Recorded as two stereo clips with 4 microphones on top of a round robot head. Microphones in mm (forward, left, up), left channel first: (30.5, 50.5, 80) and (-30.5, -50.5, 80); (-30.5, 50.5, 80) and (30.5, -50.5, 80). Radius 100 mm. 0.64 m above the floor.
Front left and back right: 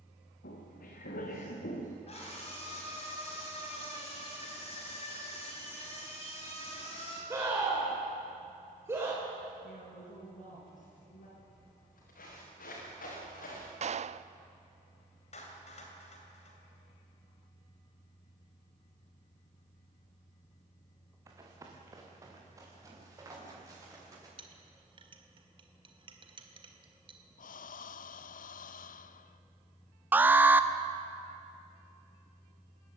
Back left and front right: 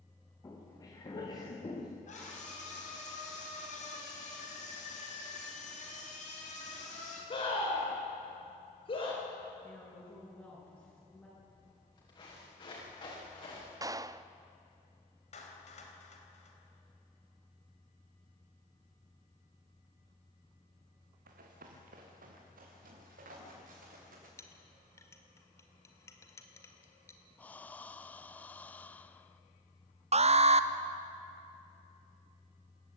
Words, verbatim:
Ja, maar bovenaf is het toch maar...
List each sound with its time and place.
0.4 s footsteps: 55° left, 3.5 m; by 2.0 s 70° left, 3.5 m
2.1 s a scream: 100° left, 6 m
7.3 s a scream: 165° left, 3.5 m
9.6 s a woman speaking: 45° left, 6.5 m
11.4 s footsteps: 65° left, 8 m; by 13.7 s 75° left, 9 m
13.8 s a clap: 115° right, 0.7 m
15.3 s a clap: 90° left, 3.5 m
21.3 s running footsteps: 55° right, 3 m
24.4 s a clink: 170° right, 2.0 m
27.4 s breathing: 45° left, 0.5 m
30.1 s an alarm: 50° right, 1.0 m